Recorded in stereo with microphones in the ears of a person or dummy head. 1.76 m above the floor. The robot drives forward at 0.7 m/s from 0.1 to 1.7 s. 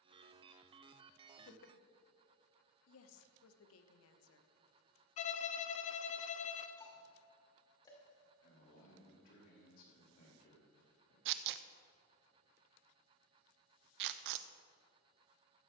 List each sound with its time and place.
1.5 s laughter: 70° left (ahead or behind), 1.6 m; by 1.7 s 75° left (ahead or behind), 1.5 m
2.9 s a woman speaking: 80° left, 1.1 m
5.2 s a violin: 40° left (ahead or behind), 0.7 m
6.8 s ticking: 20° left (ahead or behind), 2.5 m
8.4 s a man speaking: 75° left (ahead or behind), 5.5 m
11.2 s tearing paper: 60° right (ahead or behind), 0.6 m